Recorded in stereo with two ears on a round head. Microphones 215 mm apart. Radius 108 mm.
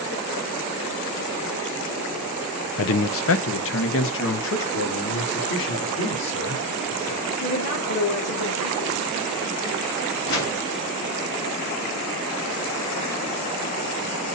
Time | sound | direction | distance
2.8 | a man speaking | 70° left (ahead or behind) | 0.5 m
7.4 | a woman speaking | 80° left | 3 m
10.3 | a whoosh | 60° left (ahead or behind) | 2.5 m